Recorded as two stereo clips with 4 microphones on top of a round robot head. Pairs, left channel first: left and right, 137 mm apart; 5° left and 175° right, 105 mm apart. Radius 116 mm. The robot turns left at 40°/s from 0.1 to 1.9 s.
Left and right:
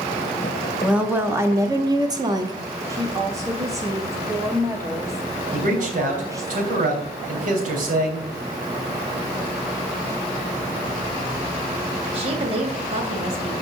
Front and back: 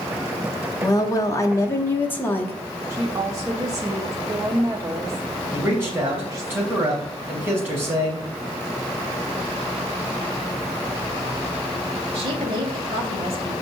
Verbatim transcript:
Well, well, I never knew its like. He also received four medals. He reached out, took her up, and kissed her, saying, She believed coffee must be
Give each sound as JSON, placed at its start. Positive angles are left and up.
{"t": 0.8, "sound": "a woman speaking", "azimuth_deg": -10, "distance_m": 1.6}
{"t": 2.9, "sound": "a woman speaking", "azimuth_deg": -140, "distance_m": 1.2}
{"t": 5.5, "sound": "a man speaking", "azimuth_deg": -105, "distance_m": 3.0}
{"t": 12.1, "sound": "a woman speaking", "azimuth_deg": -130, "distance_m": 3.0}